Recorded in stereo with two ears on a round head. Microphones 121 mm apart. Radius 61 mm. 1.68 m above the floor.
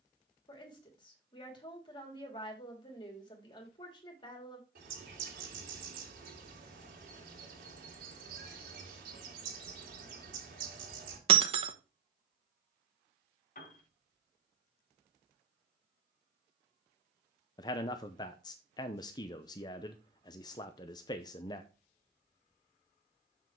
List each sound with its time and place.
0.5 s a woman speaking: 35° left (ahead or behind), 2.5 m
4.8 s a bird: 75° right (ahead or behind), 3.5 m
11.3 s breaking glass: 45° right (ahead or behind), 1.0 m
13.6 s a piano: 55° left (ahead or behind), 3 m
17.6 s a man speaking: 30° left (ahead or behind), 0.6 m